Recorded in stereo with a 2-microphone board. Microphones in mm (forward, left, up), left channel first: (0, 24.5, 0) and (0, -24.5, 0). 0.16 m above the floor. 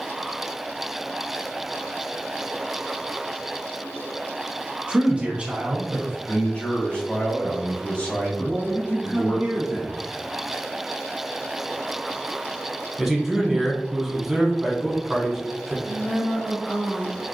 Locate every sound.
4.9 s a man speaking: 25° right (ahead or behind), 1.1 m
6.3 s a man speaking: 30° left (ahead or behind), 1.5 m
8.4 s a man speaking: 30° right (ahead or behind), 1.5 m
13.0 s a man speaking: 5° right (ahead or behind), 1.1 m
15.8 s a woman speaking: 55° left (ahead or behind), 1.9 m